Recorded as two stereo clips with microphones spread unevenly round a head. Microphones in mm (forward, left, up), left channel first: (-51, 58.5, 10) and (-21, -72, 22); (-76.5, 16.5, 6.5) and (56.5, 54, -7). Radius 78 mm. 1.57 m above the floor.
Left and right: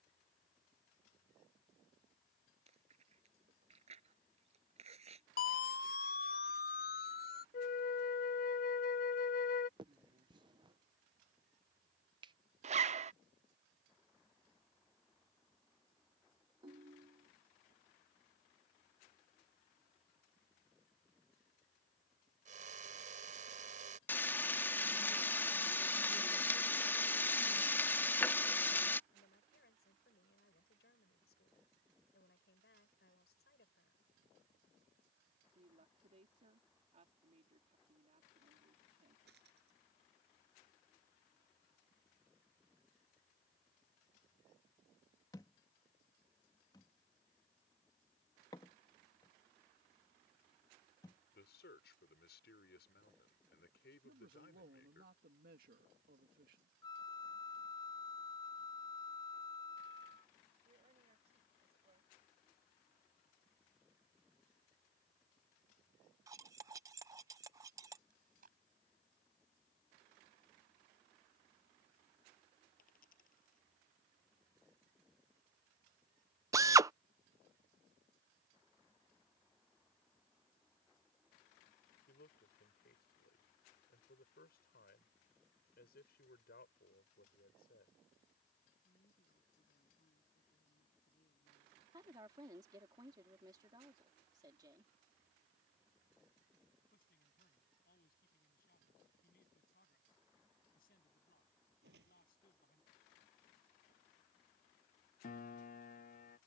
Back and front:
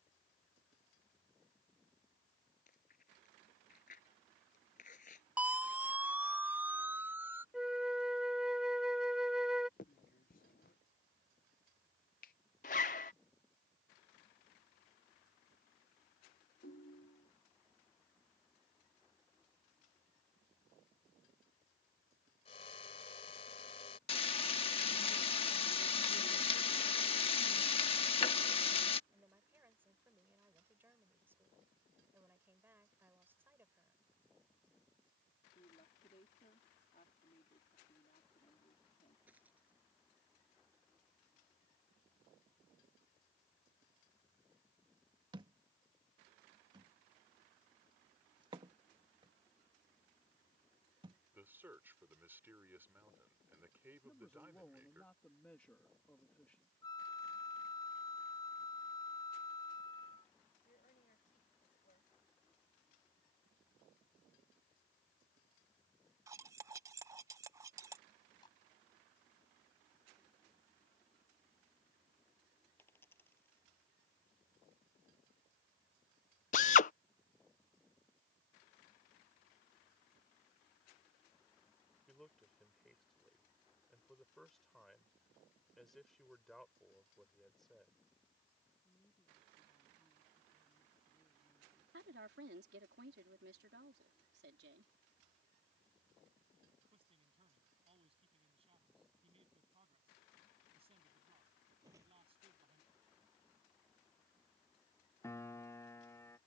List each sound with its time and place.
2.7 s chewing: 120° right
5.4 s a siren: 95° left; by 7.4 s 90° left
7.5 s a flute: 100° left
9.8 s a finger snap: 130° right
12.6 s a zipper: 120° right
16.6 s a ringtone: 135° right
22.4 s a drill: 105° right
24.1 s frying: straight behind
29.1 s a woman speaking: 90° left
35.5 s a woman speaking: 115° right
39.3 s a dropped coin: 65° right
45.3 s a thud: 50° left
51.3 s a man speaking: 90° left
54.0 s a man speaking: 85° right
56.8 s a flute: 155° left
60.6 s a woman speaking: 120° right
66.3 s cutlery clinking: 45° right
68.1 s chewing: 100° right
72.8 s a dropped coin: 120° left
76.5 s a drill: 140° right
82.1 s a man speaking: 110° left
88.8 s a woman speaking: 125° left
91.9 s a woman speaking: 10° right
96.9 s a man speaking: 65° left
101.8 s a whoosh: 60° right
105.2 s a piano: 125° left